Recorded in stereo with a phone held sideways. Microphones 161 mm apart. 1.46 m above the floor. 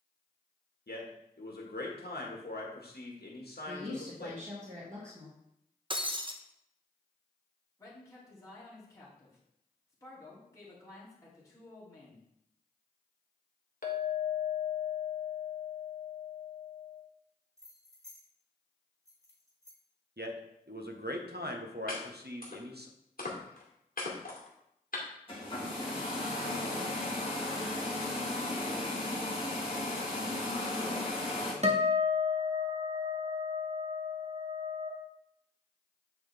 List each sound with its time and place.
0.9 s a man speaking: 80° left, 1.7 m
3.7 s a woman speaking: 45° right (ahead or behind), 1.5 m
5.9 s breaking glass: 30° right (ahead or behind), 0.6 m
7.8 s a man speaking: 20° left (ahead or behind), 2.5 m
13.8 s a clink: 60° left (ahead or behind), 1.4 m
17.6 s keys jangling: 20° right (ahead or behind), 1.9 m
20.2 s a man speaking: 80° right, 1.1 m
21.9 s chopping: 65° left (ahead or behind), 2 m
25.3 s a hair dryer: 35° left (ahead or behind), 2.5 m
31.6 s a guitar: 45° right (ahead or behind), 1.0 m